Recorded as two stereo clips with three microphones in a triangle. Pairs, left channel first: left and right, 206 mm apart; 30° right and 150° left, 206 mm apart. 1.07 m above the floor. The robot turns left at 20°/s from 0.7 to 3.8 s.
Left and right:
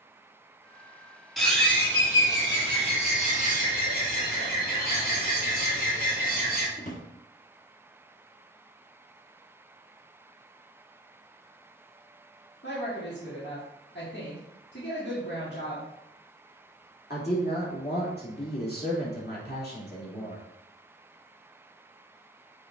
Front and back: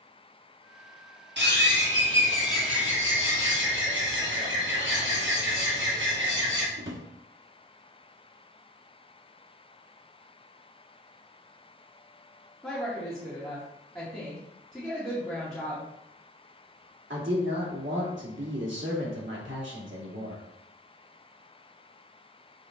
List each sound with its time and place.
1.4 s a bird: straight behind, 1.9 m; by 6.7 s 130° left, 1.9 m
6.8 s a drawer: 135° left, 1.1 m
12.6 s a woman speaking: 55° left, 1.9 m
17.1 s a man speaking: 130° left, 2.5 m